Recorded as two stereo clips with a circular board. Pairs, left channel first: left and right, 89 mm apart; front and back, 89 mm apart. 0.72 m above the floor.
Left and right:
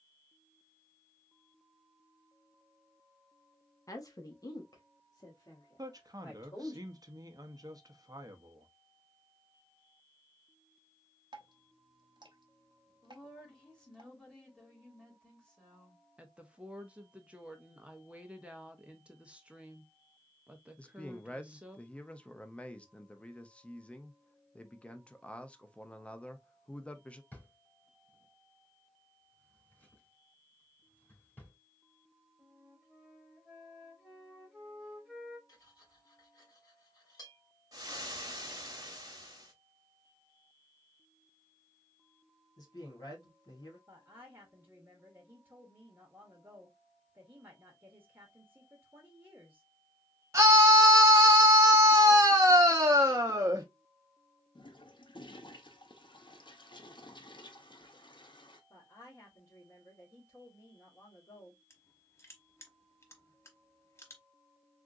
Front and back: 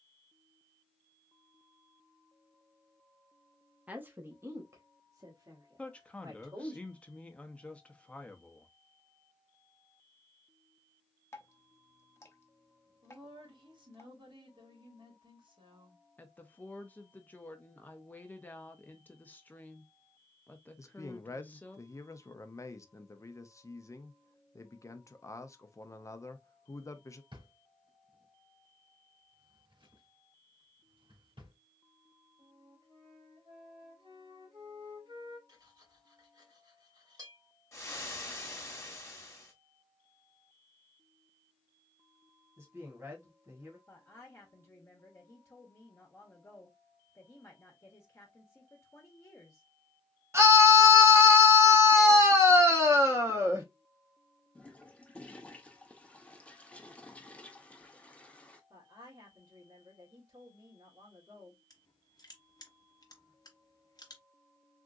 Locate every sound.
3.9 s a woman speaking: 115° left, 0.7 m; by 6.8 s 135° left, 2 m
5.8 s a man speaking: 70° right, 0.6 m
11.3 s dripping: 60° right, 0.7 m
13.0 s a woman speaking: 170° left, 2 m
16.2 s a woman speaking: 30° right, 0.6 m
20.8 s a man speaking: 20° left, 0.5 m
27.3 s a drawer: 160° left, 2 m
32.4 s a flute: 175° left, 2.0 m
35.5 s cutlery clinking: 140° left, 2 m
37.7 s frying: 55° right, 1.1 m
42.6 s a man speaking: 120° left, 1.9 m
43.9 s a woman speaking: 35° right, 1.1 m
50.3 s a scream: 135° right, 0.7 m
54.5 s a toilet flushing: 75° left, 0.6 m
58.7 s a woman speaking: 140° left, 1.9 m
61.7 s crushing: 35° left, 0.9 m